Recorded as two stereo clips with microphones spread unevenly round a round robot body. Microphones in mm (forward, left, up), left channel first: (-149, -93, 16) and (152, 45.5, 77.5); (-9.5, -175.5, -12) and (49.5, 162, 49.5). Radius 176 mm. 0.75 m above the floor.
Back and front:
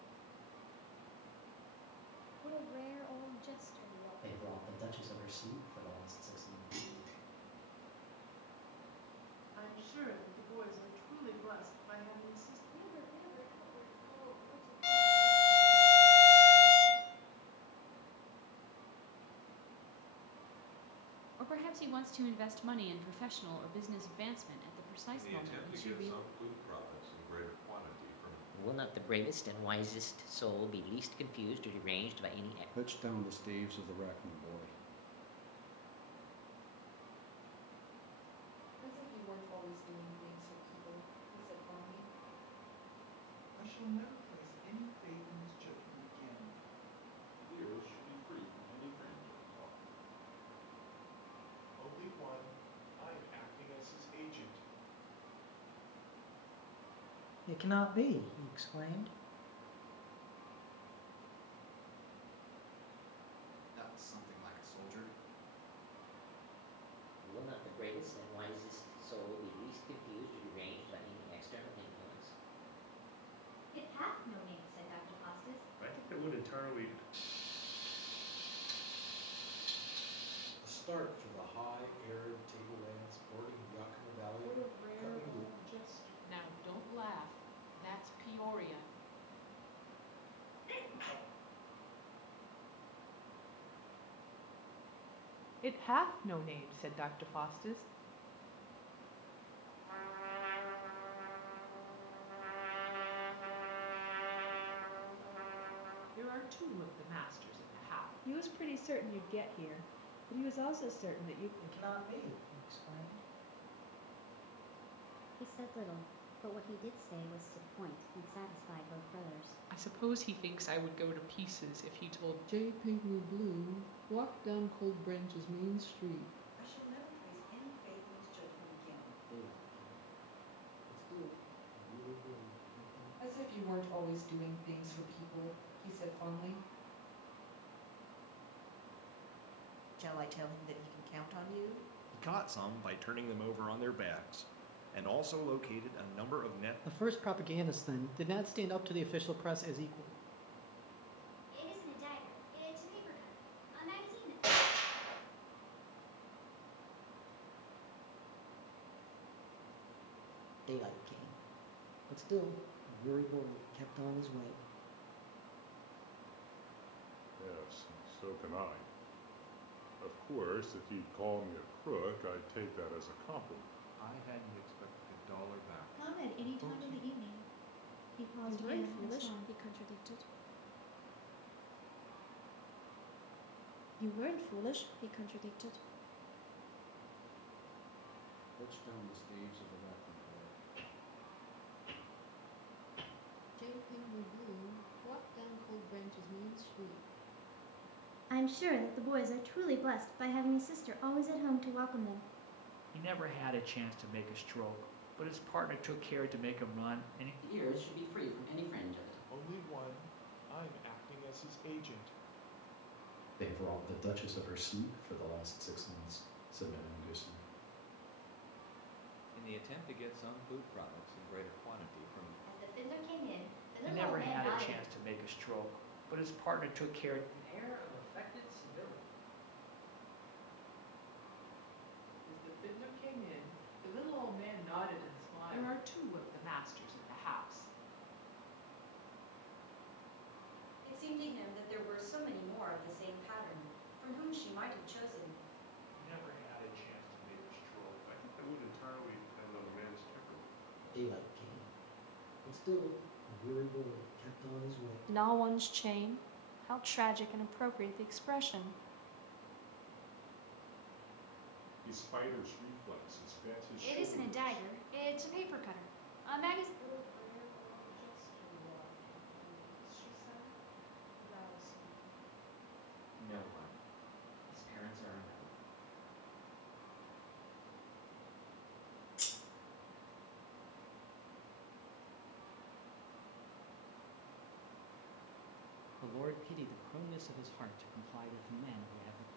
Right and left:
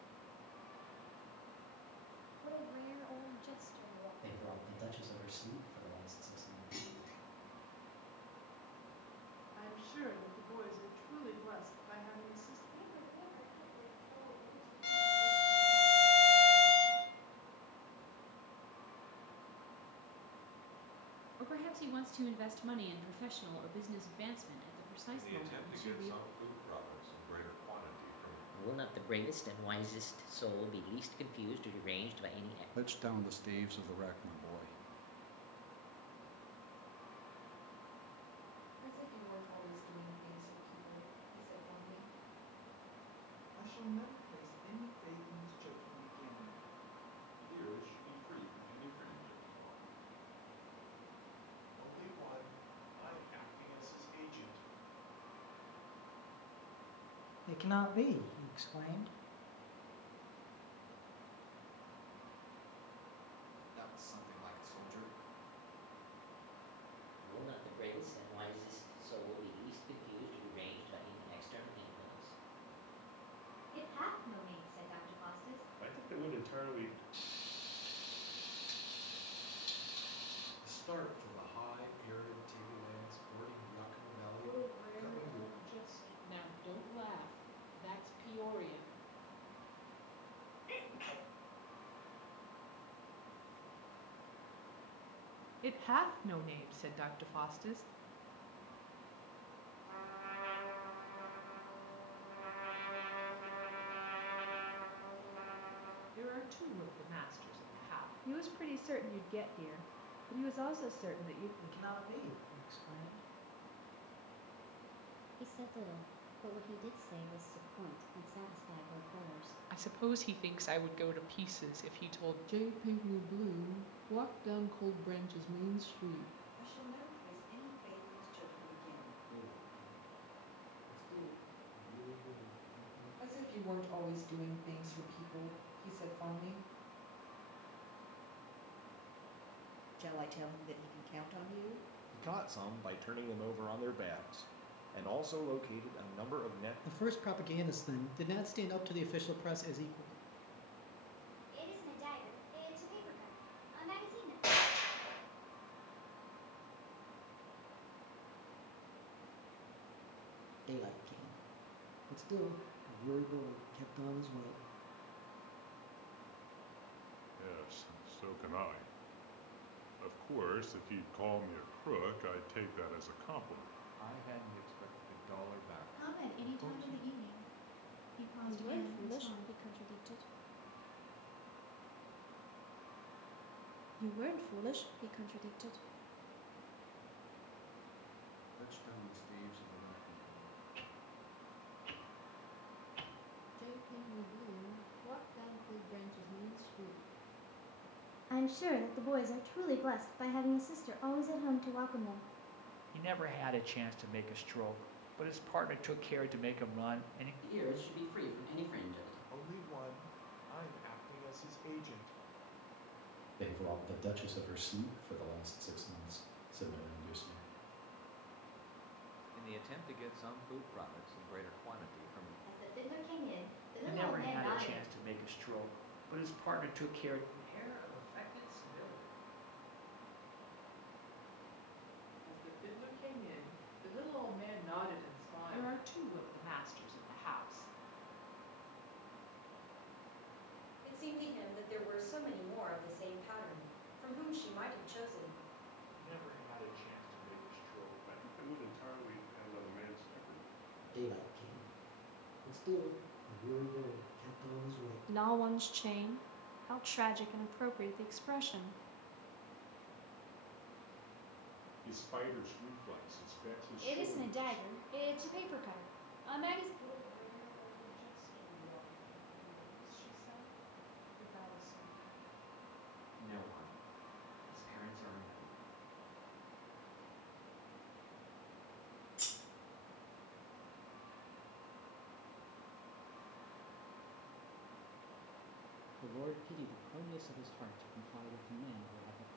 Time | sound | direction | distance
2.4 | a woman speaking | 105° left | 1.0 m
4.2 | a man speaking | 125° left | 3.5 m
6.7 | a clunk | 35° right | 1.1 m
9.6 | a woman speaking | 15° right | 2.5 m
12.7 | a woman speaking | 130° left | 3 m
14.8 | a violin | 165° right | 0.7 m
21.4 | a woman speaking | 25° left | 0.6 m
25.1 | a man speaking | 75° left | 1.7 m
28.5 | a man speaking | 145° right | 0.6 m
32.8 | a man speaking | 100° left | 0.7 m
38.8 | a woman speaking | 115° left | 3 m
43.6 | a woman speaking | 5° right | 2 m
47.4 | a man speaking | 130° left | 3.5 m
51.8 | a man speaking | 70° right | 3 m
57.5 | a man speaking | 115° right | 0.6 m
63.8 | a man speaking | 80° left | 1.3 m
67.2 | a man speaking | 115° left | 1.2 m
73.7 | a woman speaking | 150° left | 2 m
75.8 | a man speaking | 155° left | 1.5 m
77.1 | frying | 60° right | 3.5 m
80.6 | a man speaking | 50° right | 2.5 m
84.4 | a woman speaking | 40° right | 2.5 m
86.2 | a woman speaking | 170° right | 1.0 m
90.7 | a sneeze | 145° right | 1.3 m
95.6 | a woman speaking | 135° left | 0.6 m
99.9 | a trumpet | 35° left | 1.5 m
106.2 | a woman speaking | 40° left | 0.9 m
108.2 | a woman speaking | 175° right | 0.8 m
111.6 | a man speaking | 25° left | 2 m
115.4 | a woman speaking | 155° left | 0.6 m
119.7 | a woman speaking | 80° left | 0.6 m
122.5 | a woman speaking | 85° left | 0.5 m
126.6 | a woman speaking | 175° right | 3 m
129.3 | a man speaking | 50° right | 1.9 m
133.2 | a woman speaking | 10° right | 4 m
140.0 | a woman speaking | 5° left | 1.0 m
142.1 | a man speaking | 5° right | 0.6 m
146.8 | a man speaking | 75° right | 0.6 m
151.5 | a woman speaking | 165° left | 3.5 m
154.4 | a gunshot | 20° right | 3.5 m
160.7 | a man speaking | 35° left | 1.0 m
167.4 | a man speaking | 110° left | 0.6 m
174.0 | a man speaking | 60° left | 0.8 m
176.0 | a woman speaking | 100° right | 1.4 m
178.5 | a woman speaking | 150° right | 0.5 m
184.0 | a woman speaking | 150° left | 0.6 m
188.6 | a man speaking | 100° right | 1.0 m
190.8 | a whoosh | 105° left | 1.0 m
193.6 | a woman speaking | 160° right | 1.1 m
198.3 | a woman speaking | 35° right | 0.7 m
202.9 | a man speaking | 80° left | 0.8 m
207.4 | a man speaking | 130° right | 1.8 m
209.3 | a man speaking | 145° right | 0.6 m
213.4 | a man speaking | 160° left | 1.6 m
219.3 | a man speaking | 175° right | 0.7 m
222.5 | a woman speaking | 5° right | 2.5 m
223.9 | a man speaking | 20° left | 1.2 m
227.3 | a man speaking | 130° left | 2.5 m
232.3 | a woman speaking | 15° right | 3.5 m
235.5 | a woman speaking | 135° right | 1.0 m
240.8 | a woman speaking | 15° right | 4 m
245.9 | a man speaking | straight ahead | 2.5 m
248.1 | a man speaking | 160° right | 1.2 m
250.9 | a man speaking | 145° left | 2.0 m
255.1 | a woman speaking | 35° left | 0.6 m
261.9 | a man speaking | 25° right | 1.4 m
263.8 | a woman speaking | straight ahead | 1.2 m
266.8 | a woman speaking | 165° right | 2.5 m
273.2 | a man speaking | 80° right | 2.5 m
279.2 | scissors | 175° left | 3 m
286.0 | a man speaking | 5° right | 0.6 m